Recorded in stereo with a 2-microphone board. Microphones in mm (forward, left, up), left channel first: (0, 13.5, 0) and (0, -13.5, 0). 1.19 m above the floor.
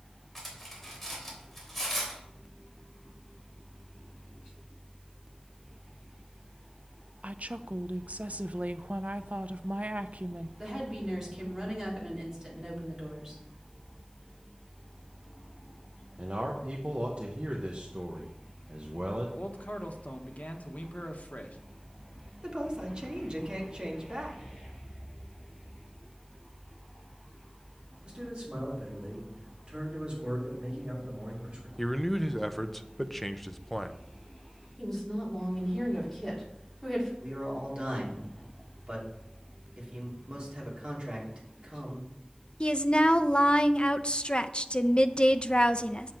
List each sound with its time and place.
0.3 s cutlery clinking: 10° left (ahead or behind), 3 m
7.2 s a woman speaking: 65° right (ahead or behind), 0.5 m
10.6 s a woman speaking: 20° right (ahead or behind), 3.5 m
16.2 s a man speaking: 45° right (ahead or behind), 1.1 m
19.4 s a man speaking: 70° left (ahead or behind), 1.1 m
22.4 s a woman speaking: 35° right (ahead or behind), 1.8 m
28.0 s a man speaking: 35° right (ahead or behind), 6 m
31.8 s a man speaking: 5° left (ahead or behind), 0.6 m
34.8 s a woman speaking: 15° left (ahead or behind), 3.5 m
37.2 s a man speaking: 35° right (ahead or behind), 3.5 m
42.6 s a woman speaking: 45° left (ahead or behind), 0.5 m